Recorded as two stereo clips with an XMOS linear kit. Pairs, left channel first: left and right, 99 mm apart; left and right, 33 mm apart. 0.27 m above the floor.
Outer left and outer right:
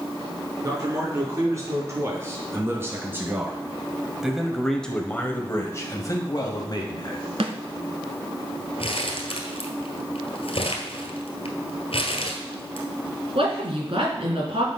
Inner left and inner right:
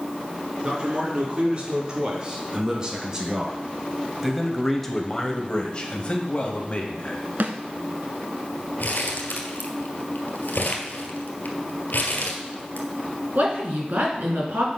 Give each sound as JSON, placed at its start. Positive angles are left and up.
{"t": 0.6, "sound": "a man speaking", "side_deg": -35, "distance_m": 3.0}
{"t": 7.4, "sound": "a snare drum", "side_deg": -80, "distance_m": 0.9}
{"t": 8.8, "sound": "crumpling", "side_deg": 70, "distance_m": 1.3}
{"t": 13.3, "sound": "a woman speaking", "side_deg": -65, "distance_m": 2.5}